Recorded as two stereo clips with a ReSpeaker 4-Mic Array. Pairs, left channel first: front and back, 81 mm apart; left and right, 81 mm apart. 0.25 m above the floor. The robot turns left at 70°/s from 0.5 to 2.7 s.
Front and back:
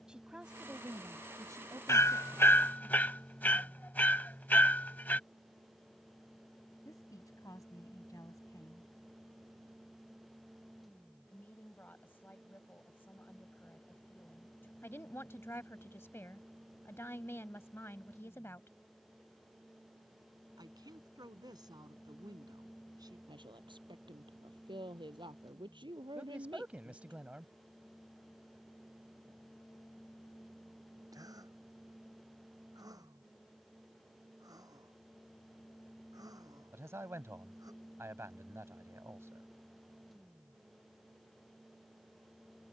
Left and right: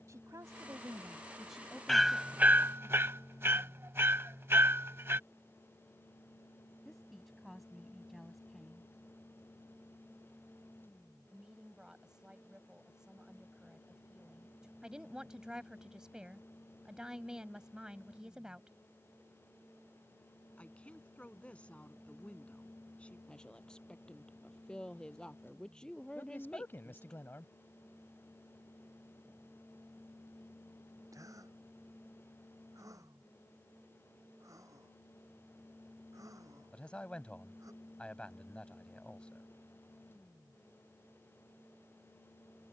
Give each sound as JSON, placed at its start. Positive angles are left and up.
{"t": 0.1, "sound": "a woman speaking", "azimuth_deg": -105}
{"t": 1.9, "sound": "hammering", "azimuth_deg": 5}
{"t": 6.8, "sound": "a woman speaking", "azimuth_deg": 0}
{"t": 11.3, "sound": "a woman speaking", "azimuth_deg": -20}
{"t": 14.8, "sound": "a woman speaking", "azimuth_deg": -15}
{"t": 20.6, "sound": "a woman speaking", "azimuth_deg": 165}
{"t": 23.3, "sound": "a woman speaking", "azimuth_deg": 170}
{"t": 26.1, "sound": "a man speaking", "azimuth_deg": 125}
{"t": 31.1, "sound": "a gasp", "azimuth_deg": -135}
{"t": 36.7, "sound": "a man speaking", "azimuth_deg": 160}